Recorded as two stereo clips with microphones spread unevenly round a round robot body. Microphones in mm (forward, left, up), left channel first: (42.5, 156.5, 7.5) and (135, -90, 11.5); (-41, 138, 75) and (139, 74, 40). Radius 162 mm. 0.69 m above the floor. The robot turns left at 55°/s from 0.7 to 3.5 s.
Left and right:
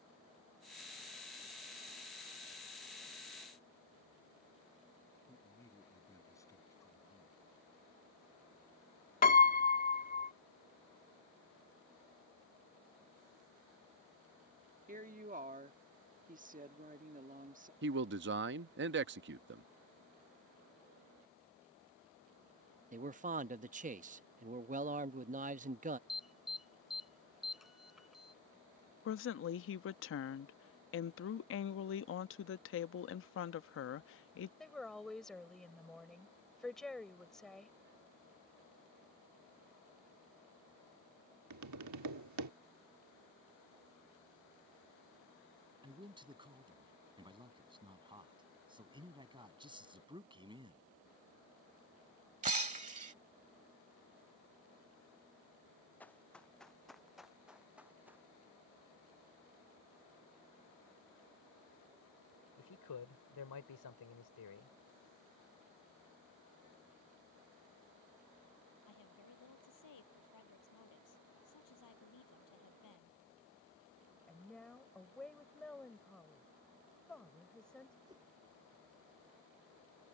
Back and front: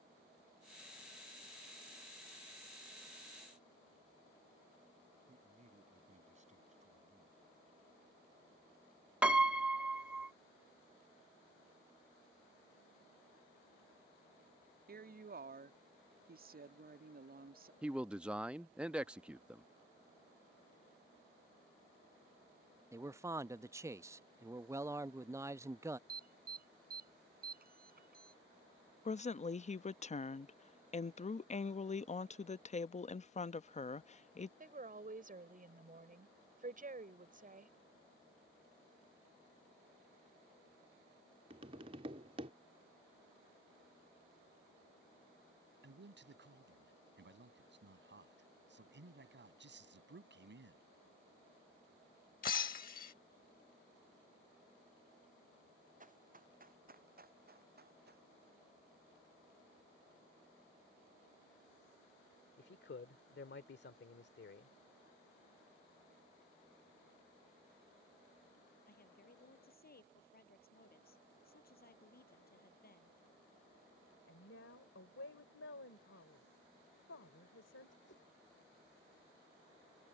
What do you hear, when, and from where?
5.3 s a man speaking: 30° left
9.2 s a piano: 60° left
14.9 s a woman speaking: 15° right
17.8 s a man speaking: 90° right
22.9 s a man speaking: 50° right
26.1 s an alarm: 20° left
29.1 s a woman speaking: 105° left
34.6 s a woman speaking: 20° left
41.5 s tapping: 80° right
45.8 s a man speaking: straight ahead
52.4 s breaking glass: 140° right
56.0 s running footsteps: 25° left; by 58.2 s 15° left
62.6 s a man speaking: 135° left
68.9 s a woman speaking: 125° left
74.3 s a woman speaking: 160° right
78.1 s a whoosh: 150° right